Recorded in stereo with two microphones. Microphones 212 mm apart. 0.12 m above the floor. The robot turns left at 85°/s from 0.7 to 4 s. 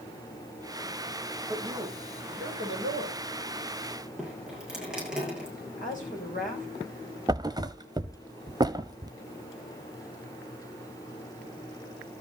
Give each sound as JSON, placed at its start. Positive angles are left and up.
{"t": 1.5, "sound": "a man speaking", "azimuth_deg": -10, "distance_m": 5.0}
{"t": 4.2, "sound": "dripping", "side_deg": -5, "distance_m": 7.5}
{"t": 5.8, "sound": "a woman speaking", "side_deg": 35, "distance_m": 5.5}
{"t": 7.3, "sound": "a thud", "side_deg": -20, "distance_m": 0.7}